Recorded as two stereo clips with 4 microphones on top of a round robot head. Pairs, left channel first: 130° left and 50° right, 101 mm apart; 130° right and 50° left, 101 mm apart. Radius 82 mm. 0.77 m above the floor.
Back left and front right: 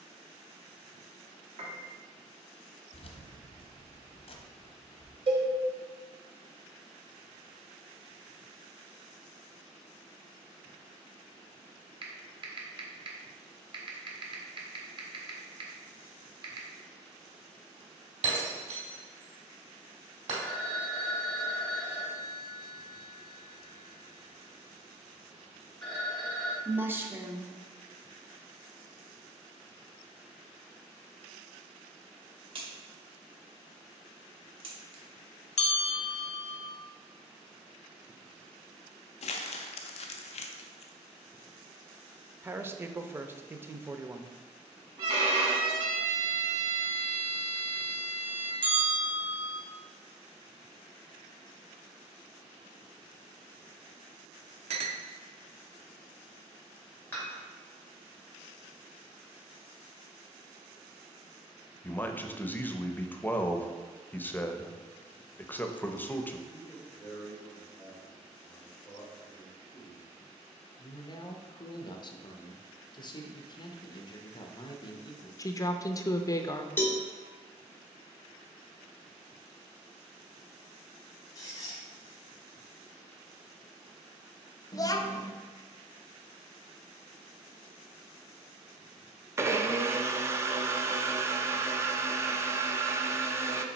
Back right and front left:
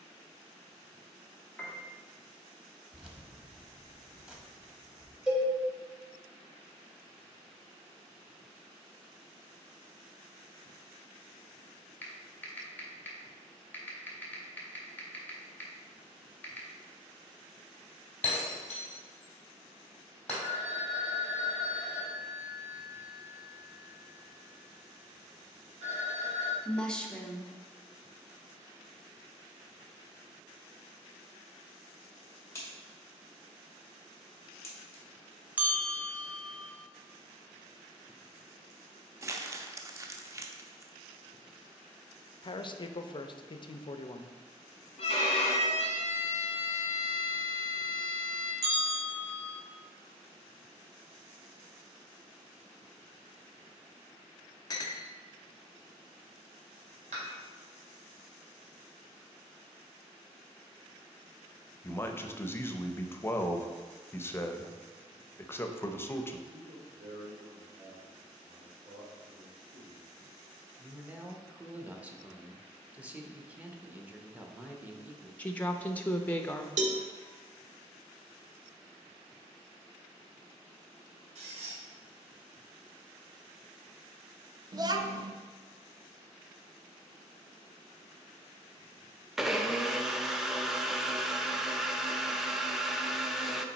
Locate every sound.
1.6 s a piano: 50° right, 1.4 m
2.9 s keys jangling: 130° left, 1.0 m
5.3 s a cowbell: 30° right, 1.5 m
12.0 s typing on a keyboard: 65° right, 1.6 m
18.2 s breaking glass: 50° right, 3 m
20.4 s a phone ringing: 45° left, 1.3 m
26.6 s a woman speaking: 65° right, 0.9 m
32.5 s a crack: 70° right, 2.0 m
35.6 s a bell: 130° left, 0.6 m
39.2 s crumpling: 115° left, 0.6 m
42.4 s a man speaking: 115° right, 0.6 m
45.0 s a violin: 90° right, 1.5 m
48.6 s a bell: 5° right, 2.5 m
54.7 s a clink: 75° right, 0.6 m
57.1 s dishes clattering: 60° left, 2.5 m
61.8 s a man speaking: 175° right, 0.7 m
66.5 s a man speaking: 30° left, 2.5 m
70.8 s a man speaking: 120° left, 0.8 m
75.4 s a woman speaking: 165° left, 0.5 m
76.8 s a cowbell: 60° left, 0.6 m
81.3 s a squeak: 75° left, 1.6 m
84.7 s a child speaking: 85° left, 0.8 m
89.4 s a blender: 30° right, 0.7 m